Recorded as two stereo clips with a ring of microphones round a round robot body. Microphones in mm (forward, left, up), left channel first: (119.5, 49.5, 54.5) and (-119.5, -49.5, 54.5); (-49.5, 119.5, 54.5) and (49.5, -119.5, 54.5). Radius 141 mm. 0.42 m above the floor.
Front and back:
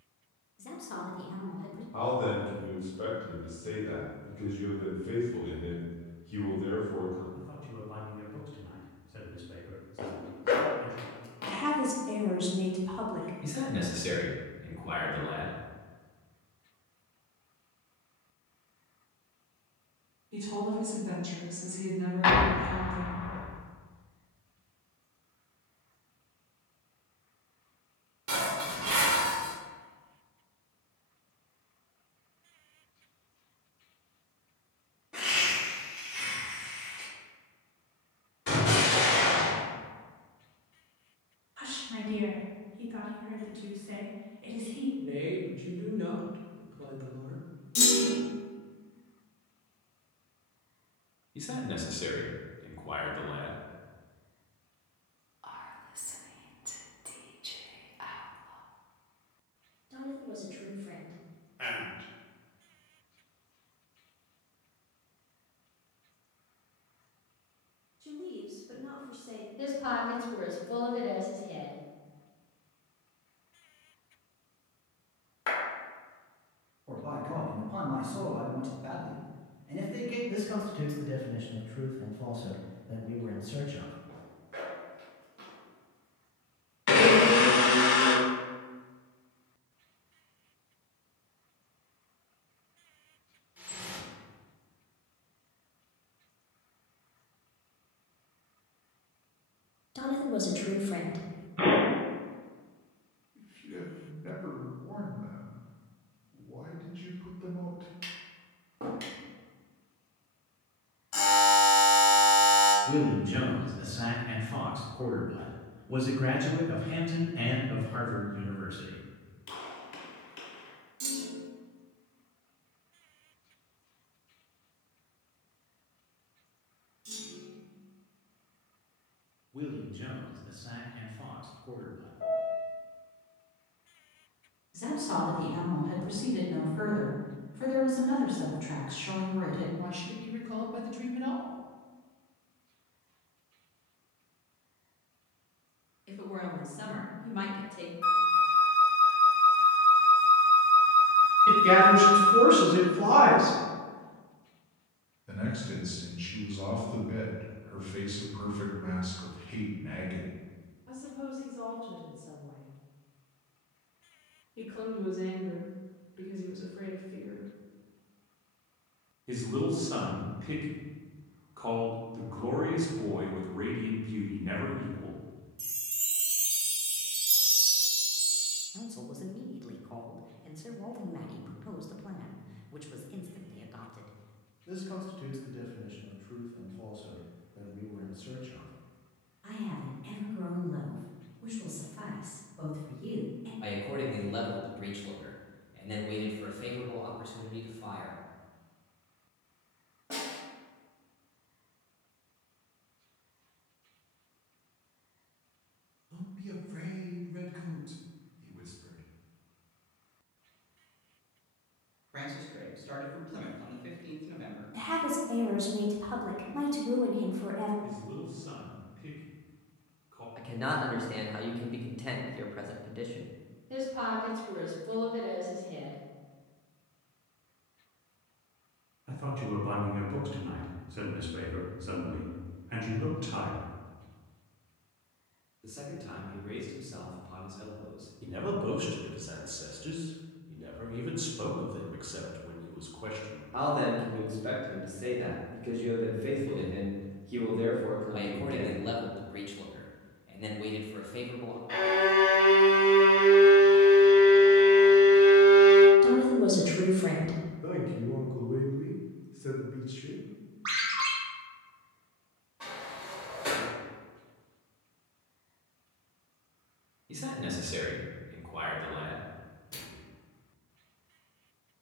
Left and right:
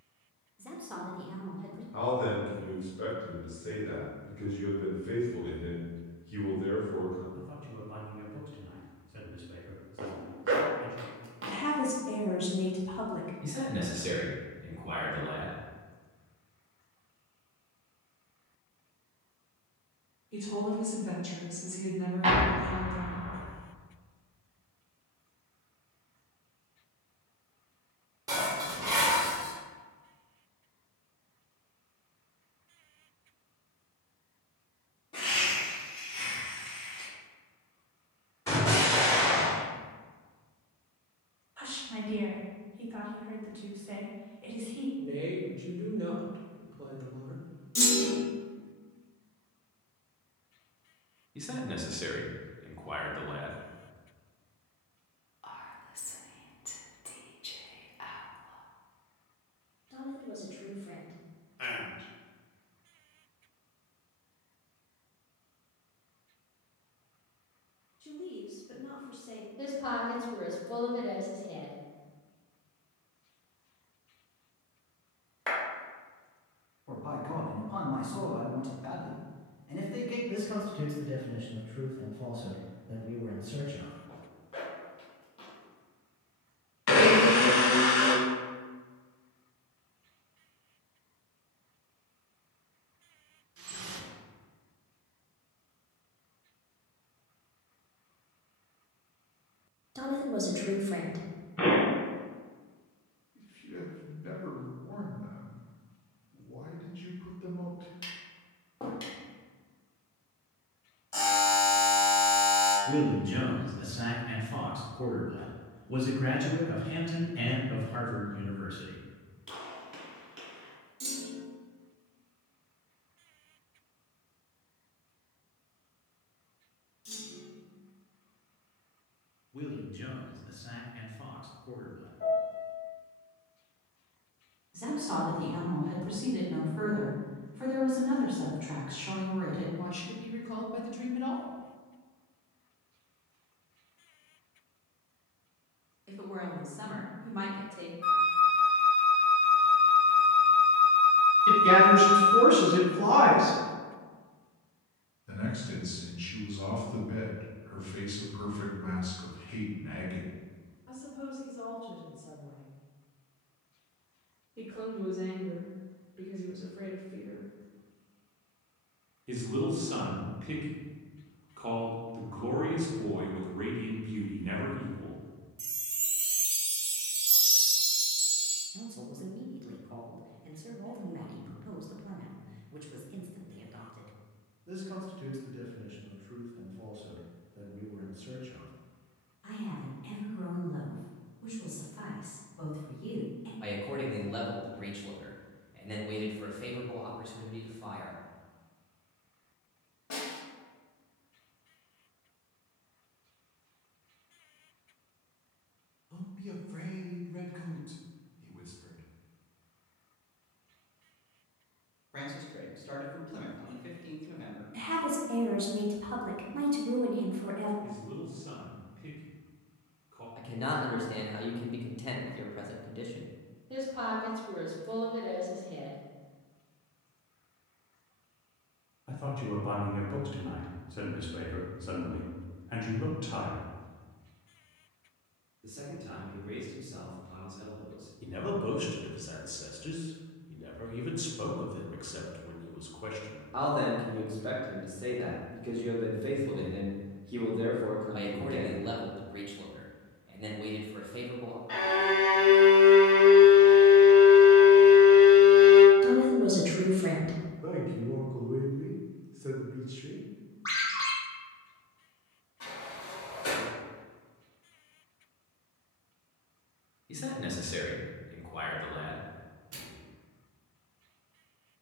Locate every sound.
0.6 s a woman speaking: 10° left, 0.8 m; by 1.8 s 20° left, 1.5 m
1.9 s a man speaking: 80° left, 1.9 m
7.3 s a man speaking: 45° right, 1.6 m
10.0 s a zipper: 30° right, 0.7 m
11.5 s a woman speaking: 115° left, 0.9 m
13.4 s a man speaking: 10° right, 1.6 m
20.3 s a woman speaking: 170° left, 2.0 m
22.2 s an explosion: straight ahead, 0.7 m
28.3 s dishes clattering: 140° right, 1.1 m
35.1 s laughter: 120° left, 1.4 m
38.5 s an explosion: 40° left, 1.7 m
41.6 s a woman speaking: 145° right, 1.5 m
45.0 s a woman speaking: 140° right, 1.2 m
47.8 s a clunk: 35° left, 1.6 m
51.4 s a man speaking: 15° left, 0.7 m
55.4 s whispering: 150° left, 1.1 m
59.9 s a woman speaking: 165° left, 0.9 m
61.6 s a man speaking: 120° left, 1.8 m
68.0 s a woman speaking: 135° left, 0.8 m
69.6 s a woman speaking: 50° left, 1.4 m
75.5 s a clap: 25° left, 1.5 m
76.9 s a man speaking: 140° left, 1.9 m
80.3 s a man speaking: 15° right, 1.4 m
84.1 s a zipper: 175° left, 1.1 m
86.9 s a blender: 70° left, 0.8 m
93.6 s dripping: 75° right, 0.7 m
100.0 s a woman speaking: 10° right, 0.8 m
101.6 s a pop: 170° right, 1.8 m
103.3 s a man speaking: 115° left, 0.9 m
108.0 s tapping: straight behind, 1.3 m
111.1 s a buzzer: 35° left, 1.8 m
112.8 s a man speaking: 125° left, 1.8 m
119.5 s a gunshot: 20° left, 1.6 m
121.0 s a clunk: 135° right, 0.6 m
127.0 s a clunk: straight behind, 1.6 m
129.5 s a man speaking: 135° left, 1.0 m
132.2 s a piano: 70° left, 1.7 m
134.7 s a woman speaking: 15° left, 2.0 m
139.8 s a woman speaking: 155° left, 0.9 m
146.1 s a woman speaking: straight ahead, 1.1 m
148.0 s a flute: 20° left, 0.7 m
151.5 s a woman speaking: 120° right, 1.7 m
155.3 s a man speaking: 110° left, 1.5 m
160.9 s a woman speaking: 145° left, 1.5 m
164.6 s a woman speaking: 5° left, 1.2 m
169.3 s a man speaking: 95° right, 1.1 m
175.6 s a chime: 115° right, 0.9 m
178.7 s a man speaking: 65° right, 0.8 m
184.7 s a man speaking: 30° right, 1.0 m
189.4 s a woman speaking: 120° left, 1.8 m
193.6 s a man speaking: 30° left, 1.2 m
200.1 s a snare drum: 120° left, 2.0 m
206.1 s a man speaking: 165° right, 1.6 m
212.1 s a man speaking: 160° left, 1.2 m
214.7 s a woman speaking: 90° right, 0.9 m
217.8 s a man speaking: 115° right, 1.3 m
220.4 s a man speaking: 120° left, 0.8 m
223.7 s a woman speaking: 125° right, 1.2 m
229.1 s a man speaking: straight behind, 1.3 m
235.6 s a man speaking: 65° right, 1.4 m
238.2 s a man speaking: 150° left, 0.9 m
243.5 s a man speaking: 125° right, 1.1 m
248.1 s a man speaking: 20° right, 0.8 m
251.7 s a violin: 80° left, 1.5 m
256.0 s a woman speaking: 40° right, 1.2 m
257.6 s a man speaking: 5° left, 1.2 m
260.6 s a ringtone: 170° right, 1.0 m
262.6 s a sliding door: 115° left, 1.9 m
267.1 s a man speaking: 145° left, 1.1 m
269.7 s a microwave: 50° right, 1.0 m